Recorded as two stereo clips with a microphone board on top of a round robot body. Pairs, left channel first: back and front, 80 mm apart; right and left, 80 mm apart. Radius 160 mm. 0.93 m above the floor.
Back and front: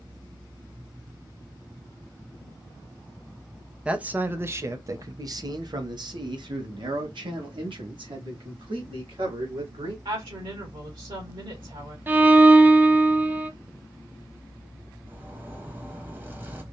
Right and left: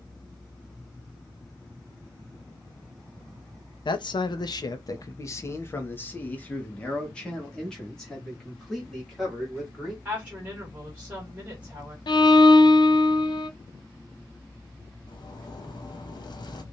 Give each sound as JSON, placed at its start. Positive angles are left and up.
{"t": 3.9, "sound": "a man speaking", "azimuth_deg": -80, "distance_m": 1.0}
{"t": 10.1, "sound": "a woman speaking", "azimuth_deg": 20, "distance_m": 2.5}
{"t": 12.1, "sound": "a violin", "azimuth_deg": -65, "distance_m": 0.9}
{"t": 15.1, "sound": "a zipper", "azimuth_deg": -70, "distance_m": 1.6}